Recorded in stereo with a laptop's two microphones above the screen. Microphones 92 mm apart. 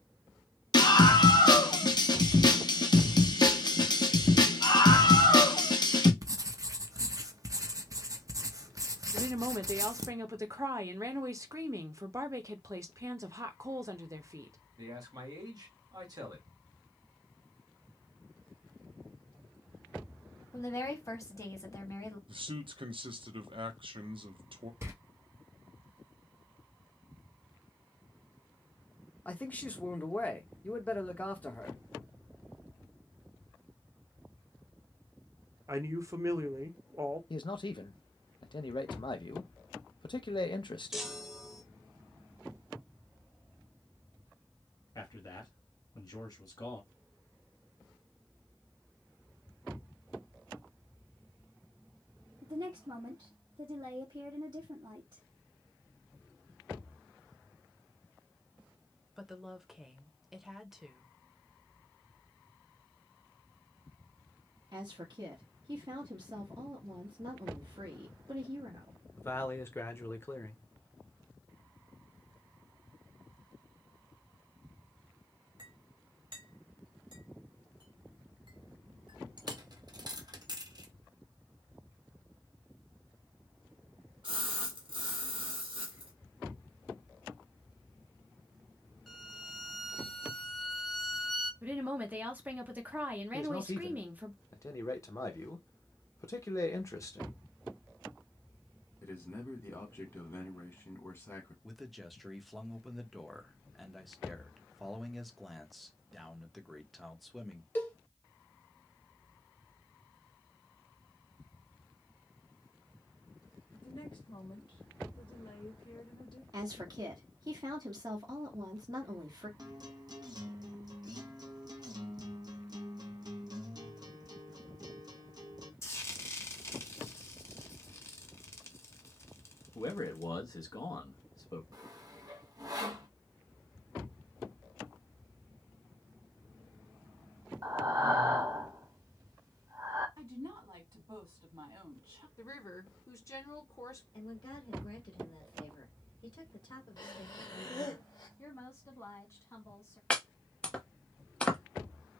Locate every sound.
0.7 s a scream: 50° left (ahead or behind), 0.8 m
6.2 s writing: 40° right (ahead or behind), 0.5 m
9.1 s a woman speaking: 35° right (ahead or behind), 0.5 m
14.8 s a man speaking: 45° right (ahead or behind), 1.7 m
20.5 s a woman speaking: 35° left (ahead or behind), 1.3 m
22.3 s a man speaking: 70° right (ahead or behind), 0.8 m
24.8 s a door slam: 30° right (ahead or behind), 0.8 m
29.2 s a man speaking: 15° left (ahead or behind), 0.9 m
35.7 s a man speaking: 35° right (ahead or behind), 0.5 m
37.3 s a man speaking: 60° left (ahead or behind), 0.6 m
40.9 s a chime: 5° right (ahead or behind), 0.6 m
45.0 s a man speaking: 45° left (ahead or behind), 1.6 m
52.4 s a woman speaking: 50° right (ahead or behind), 1.3 m
59.2 s a woman speaking: 5° right (ahead or behind), 0.6 m
64.7 s a woman speaking: 55° right (ahead or behind), 1.2 m
69.2 s a man speaking: 25° left (ahead or behind), 0.5 m
75.6 s a clink: 65° right (ahead or behind), 1.0 m
79.4 s a dropped coin: 50° right (ahead or behind), 0.6 m
84.2 s a splash: 65° right (ahead or behind), 1.4 m
89.1 s a violin: centre (ahead or behind), 1.1 m
91.6 s a woman speaking: 20° right (ahead or behind), 0.8 m
93.3 s a man speaking: 35° left (ahead or behind), 0.7 m
99.0 s a man speaking: 30° left (ahead or behind), 1.5 m
101.6 s a man speaking: centre (ahead or behind), 0.8 m
107.8 s a cowbell: 20° left (ahead or behind), 0.6 m
113.7 s a woman speaking: 55° left (ahead or behind), 1.2 m
116.5 s a woman speaking: 50° right (ahead or behind), 1.4 m
119.6 s a guitar: 50° right (ahead or behind), 0.7 m
125.8 s frying: 30° left (ahead or behind), 0.8 m
129.8 s a man speaking: 40° left (ahead or behind), 0.8 m
131.7 s sawing: 40° right (ahead or behind), 0.6 m
137.6 s breathing: 35° right (ahead or behind), 0.7 m
140.2 s a woman speaking: 50° right (ahead or behind), 1.8 m
142.4 s a woman speaking: 35° left (ahead or behind), 0.6 m
144.1 s a woman speaking: 55° left (ahead or behind), 1.2 m
147.0 s breathing: 45° left (ahead or behind), 0.6 m
148.4 s a woman speaking: 30° left (ahead or behind), 1.1 m
150.1 s chopping: 10° left (ahead or behind), 0.8 m